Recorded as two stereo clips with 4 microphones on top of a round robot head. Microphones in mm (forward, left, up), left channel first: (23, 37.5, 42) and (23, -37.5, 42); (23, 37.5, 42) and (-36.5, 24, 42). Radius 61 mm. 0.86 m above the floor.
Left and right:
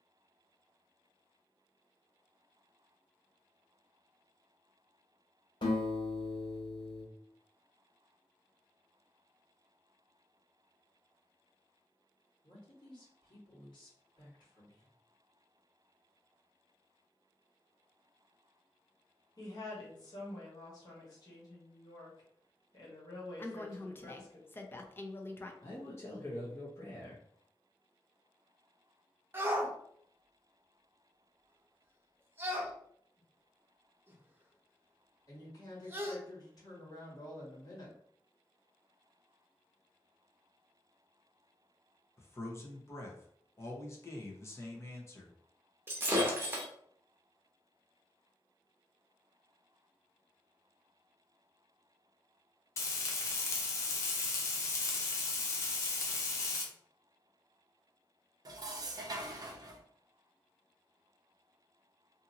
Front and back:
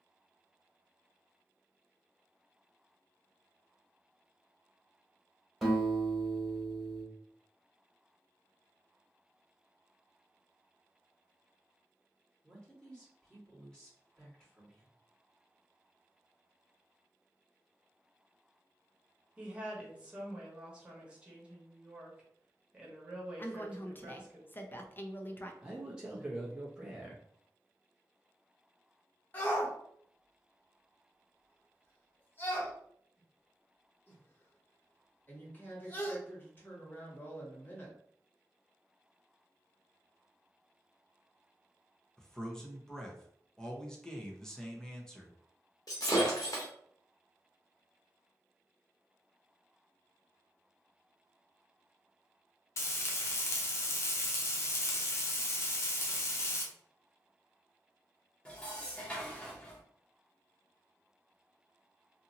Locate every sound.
5.6 s a guitar: 100° left, 1.8 m
12.4 s a man speaking: 90° left, 1.5 m
19.4 s a woman speaking: 120° left, 1.3 m
23.4 s a woman speaking: 45° left, 0.6 m
25.6 s a man speaking: 125° left, 0.7 m
29.3 s a shout: 40° right, 1.0 m
35.3 s a woman speaking: 65° left, 1.7 m
42.2 s a man speaking: 85° left, 0.9 m
45.9 s breaking glass: 40° right, 0.6 m
52.8 s frying: 45° left, 0.5 m
58.5 s dishes clattering: 60° right, 0.5 m